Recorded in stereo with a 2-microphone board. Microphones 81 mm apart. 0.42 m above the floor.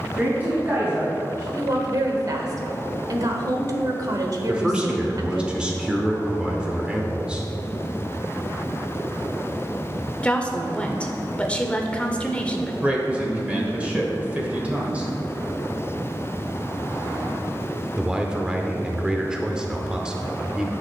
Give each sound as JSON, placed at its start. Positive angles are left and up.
{"t": 0.1, "sound": "a woman speaking", "side_deg": -15, "distance_m": 2.5}
{"t": 1.6, "sound": "a woman speaking", "side_deg": -50, "distance_m": 1.3}
{"t": 4.5, "sound": "a man speaking", "side_deg": -15, "distance_m": 1.0}
{"t": 10.2, "sound": "a woman speaking", "side_deg": 15, "distance_m": 0.9}
{"t": 12.8, "sound": "a man speaking", "side_deg": -15, "distance_m": 1.6}
{"t": 18.0, "sound": "a man speaking", "side_deg": -10, "distance_m": 0.8}